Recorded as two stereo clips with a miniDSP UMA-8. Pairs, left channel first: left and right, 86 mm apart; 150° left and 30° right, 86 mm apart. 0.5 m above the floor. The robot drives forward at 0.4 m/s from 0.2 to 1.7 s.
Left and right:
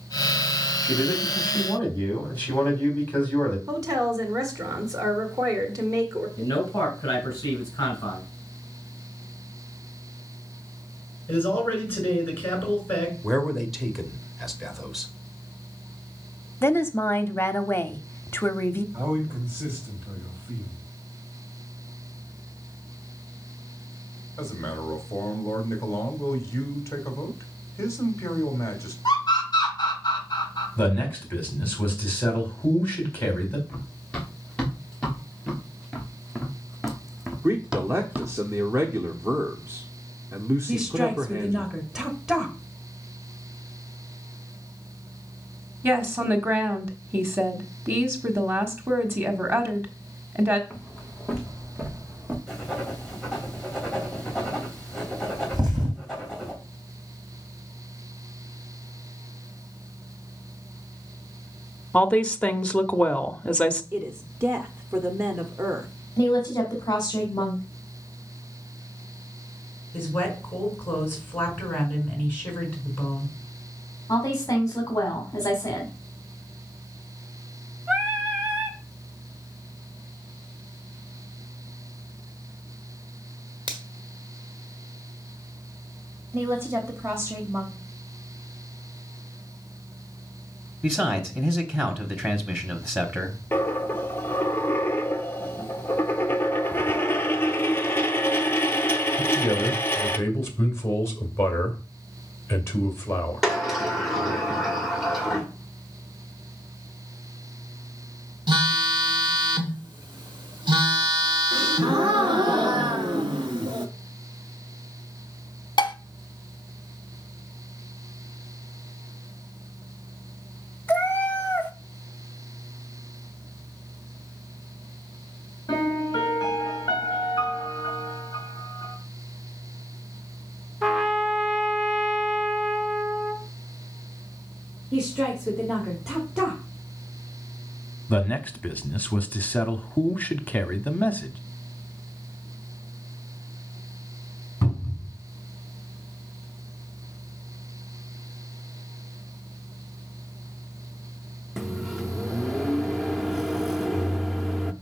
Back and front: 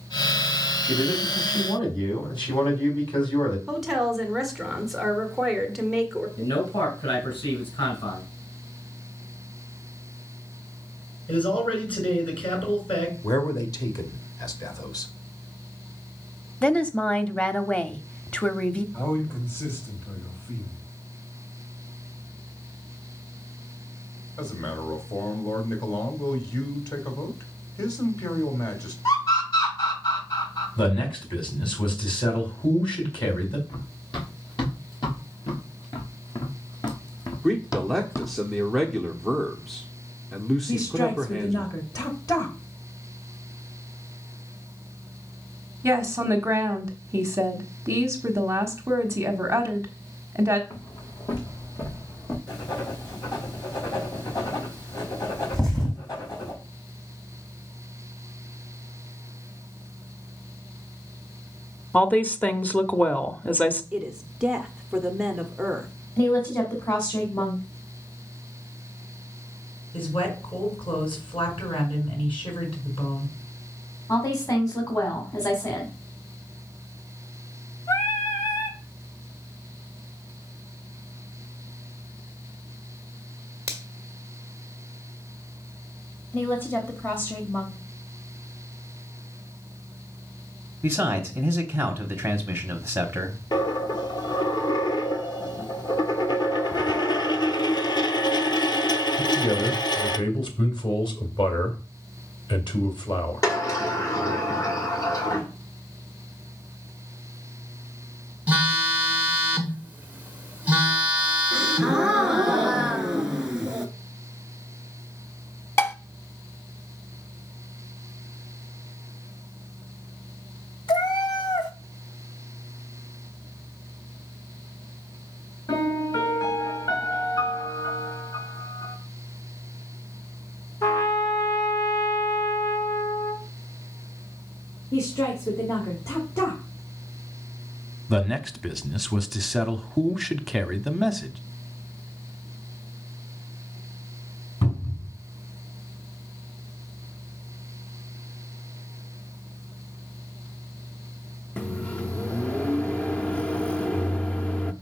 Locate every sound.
0.8 s a man speaking: 155° left, 3 m; by 3.6 s 160° left, 3.5 m
3.7 s a woman speaking: 120° right, 1.8 m
6.4 s a man speaking: 140° left, 4.5 m
11.3 s a man speaking: 155° left, 5 m
13.2 s a man speaking: 175° right, 1.5 m
16.6 s a woman speaking: 90° left, 0.8 m
18.9 s a man speaking: 145° right, 2.5 m
24.4 s a man speaking: 135° left, 1.9 m
29.1 s a scream: 125° left, 4 m
30.8 s a man speaking: 155° left, 4 m
33.7 s running footsteps: 170° left, 4 m; by 38.4 s 150° right, 0.8 m
37.4 s a man speaking: 120° right, 1.0 m
40.7 s a woman speaking: 170° right, 1.9 m
45.8 s a woman speaking: 55° right, 1.3 m
50.7 s footsteps: straight behind, 3 m; by 52.4 s 160° right, 2.5 m
52.5 s writing: 175° left, 3 m
55.5 s a thud: 125° right, 3.5 m
61.9 s a woman speaking: 135° left, 0.7 m
63.9 s a woman speaking: 105° right, 0.9 m
66.2 s a woman speaking: 120° left, 1.5 m
69.9 s a woman speaking: 155° left, 5 m
74.1 s a woman speaking: 125° left, 1.7 m
77.9 s singing: 165° right, 1.3 m
83.7 s a finger snap: 80° right, 1.4 m
86.3 s a woman speaking: 145° right, 2.5 m
90.8 s a man speaking: 55° right, 1.2 m
93.5 s a dropped coin: 150° left, 0.8 m
99.2 s a man speaking: 145° left, 2 m
103.4 s a sliding door: 175° right, 2 m
108.5 s a phone buzzing: 100° right, 1.2 m
111.5 s a gasp: 110° right, 1.4 m
115.8 s dishes clattering: 95° left, 0.9 m
120.9 s a cat meowing: 160° left, 1.3 m
125.7 s a piano: 125° left, 3.5 m
130.8 s a trumpet: 175° right, 1.0 m
134.9 s a woman speaking: 170° right, 1.7 m
138.1 s a man speaking: 55° left, 0.7 m
144.6 s a cupboard door: 150° left, 5 m
151.6 s a microwave: 175° right, 0.6 m